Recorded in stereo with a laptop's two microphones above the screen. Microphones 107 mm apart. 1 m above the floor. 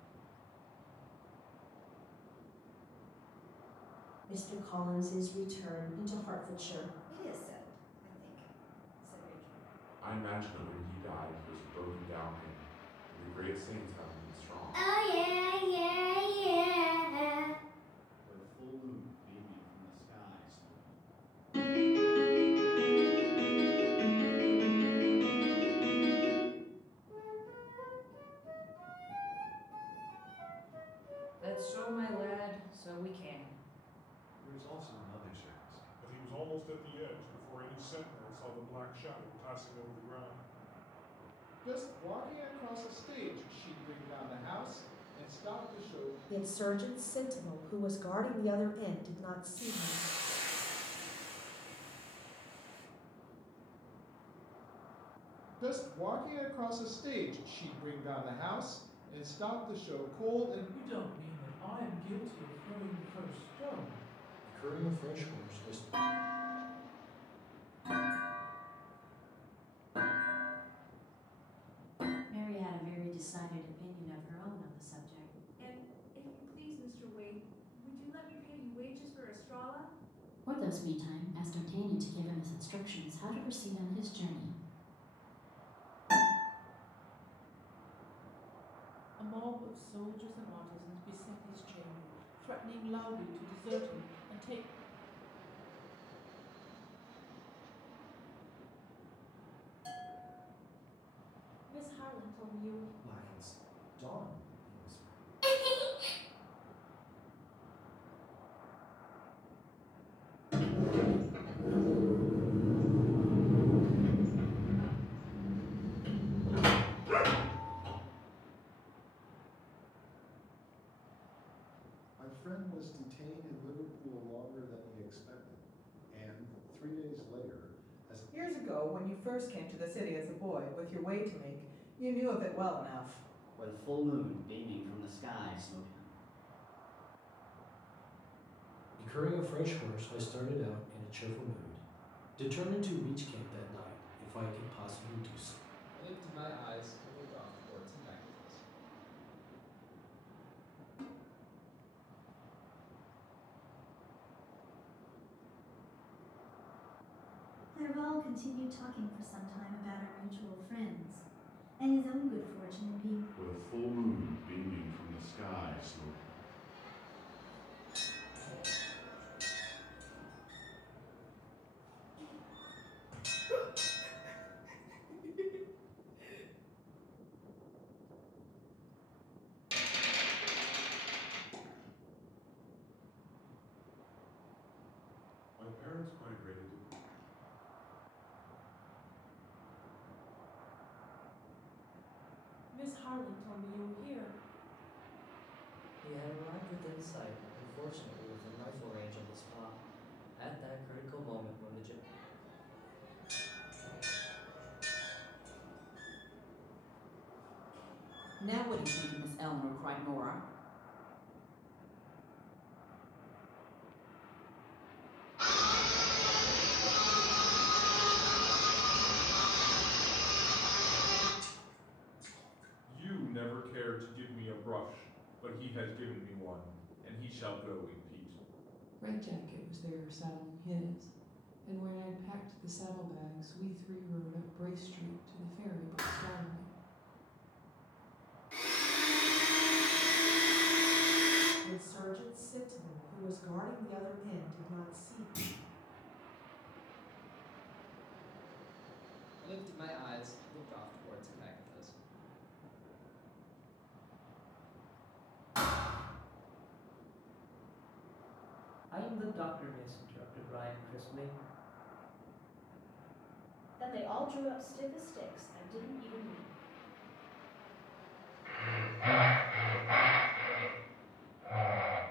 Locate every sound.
4.3 s a woman speaking: 15° left (ahead or behind), 1.8 m
7.1 s a woman speaking: 25° right (ahead or behind), 1.0 m
10.0 s a man speaking: 50° right (ahead or behind), 1.2 m
14.7 s singing: centre (ahead or behind), 1.9 m
18.3 s a man speaking: 45° right (ahead or behind), 1.0 m
21.5 s a piano: 30° left (ahead or behind), 1.2 m
27.1 s a flute: 40° right (ahead or behind), 0.7 m
31.4 s a woman speaking: 15° right (ahead or behind), 0.6 m
34.4 s a man speaking: 25° left (ahead or behind), 0.7 m
36.0 s a man speaking: 20° left (ahead or behind), 0.9 m
41.6 s a woman speaking: 55° right (ahead or behind), 0.7 m
46.3 s a woman speaking: 40° left (ahead or behind), 0.6 m
49.6 s a hiss: 60° right (ahead or behind), 0.7 m
55.6 s a woman speaking: 40° right (ahead or behind), 0.7 m
60.7 s a woman speaking: 25° left (ahead or behind), 1.5 m
64.5 s a man speaking: 10° right (ahead or behind), 1.1 m
65.9 s a clunk: 55° right (ahead or behind), 0.6 m
72.3 s a woman speaking: 5° right (ahead or behind), 1.6 m
75.6 s a woman speaking: 20° left (ahead or behind), 1.4 m
80.5 s a woman speaking: 40° right (ahead or behind), 1.1 m
86.1 s a guitar: 10° left (ahead or behind), 1.6 m
89.2 s a woman speaking: 65° right (ahead or behind), 0.7 m
93.7 s a cowbell: 15° right (ahead or behind), 1.6 m
99.8 s a bell: 15° right (ahead or behind), 1.1 m
101.7 s a woman speaking: 20° left (ahead or behind), 1.7 m
103.0 s a man speaking: 25° left (ahead or behind), 1.4 m
105.4 s a giggle: 35° left (ahead or behind), 1.0 m
110.5 s a sliding door: 20° right (ahead or behind), 1.4 m
117.1 s a dog barking: 5° left (ahead or behind), 0.7 m
122.2 s a man speaking: 10° left (ahead or behind), 0.6 m
128.3 s a woman speaking: 20° right (ahead or behind), 0.9 m
133.6 s a man speaking: 45° right (ahead or behind), 0.8 m
139.0 s a man speaking: 5° left (ahead or behind), 1.0 m
146.0 s a man speaking: 40° right (ahead or behind), 1.4 m
151.0 s a snare drum: 20° right (ahead or behind), 1.5 m
157.7 s a woman speaking: 10° right (ahead or behind), 1.7 m
163.4 s a man speaking: 15° left (ahead or behind), 0.8 m
166.7 s a bell: 55° right (ahead or behind), 1.2 m
173.5 s a giggle: 40° right (ahead or behind), 0.9 m
179.7 s a rattle: 55° right (ahead or behind), 1.0 m
181.5 s a dropped coin: 25° left (ahead or behind), 1.7 m
185.6 s a man speaking: 20° right (ahead or behind), 2 m
186.9 s a dropped coin: 35° left (ahead or behind), 1.0 m
192.7 s a woman speaking: 20° left (ahead or behind), 0.9 m
196.0 s a man speaking: 40° left (ahead or behind), 0.6 m
202.0 s a bell: centre (ahead or behind), 1.8 m
208.4 s a woman speaking: 40° right (ahead or behind), 0.7 m
215.4 s a scream: 20° left (ahead or behind), 1.5 m
221.4 s a splash: 30° left (ahead or behind), 1.4 m
222.9 s a man speaking: 35° left (ahead or behind), 1.3 m
229.0 s a woman speaking: 35° right (ahead or behind), 0.8 m
236.0 s a thud: 10° left (ahead or behind), 1.0 m
238.5 s a blender: 15° left (ahead or behind), 0.6 m
241.6 s a woman speaking: 45° right (ahead or behind), 1.6 m
245.3 s a clunk: 20° left (ahead or behind), 1.3 m
249.4 s a man speaking: 5° right (ahead or behind), 0.6 m
255.6 s a thud: 35° right (ahead or behind), 1.6 m
258.9 s a man speaking: 15° right (ahead or behind), 1.0 m
263.8 s a woman speaking: 20° left (ahead or behind), 1.6 m
268.4 s breathing: 35° right (ahead or behind), 0.8 m